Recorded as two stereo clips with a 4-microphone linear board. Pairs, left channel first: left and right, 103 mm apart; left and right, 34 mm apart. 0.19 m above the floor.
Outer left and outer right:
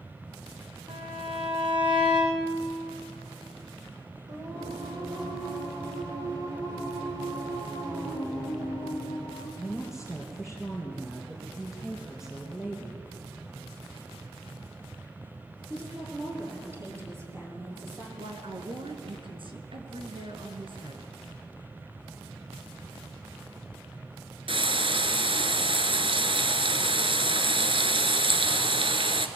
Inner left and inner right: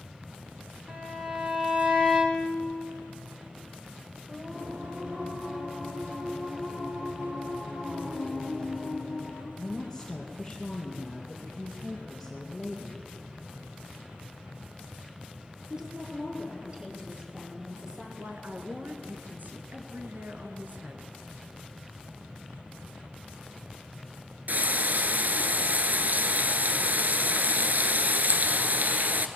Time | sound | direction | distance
0.9 | a violin | 50° right (ahead or behind) | 4.5 m
4.3 | singing | 40° right (ahead or behind) | 6 m
9.6 | a woman speaking | 5° right (ahead or behind) | 3.5 m
15.7 | a woman speaking | 25° right (ahead or behind) | 4.5 m
18.2 | a woman speaking | 60° right (ahead or behind) | 2.5 m
24.5 | frying | 60° right (ahead or behind) | 1.3 m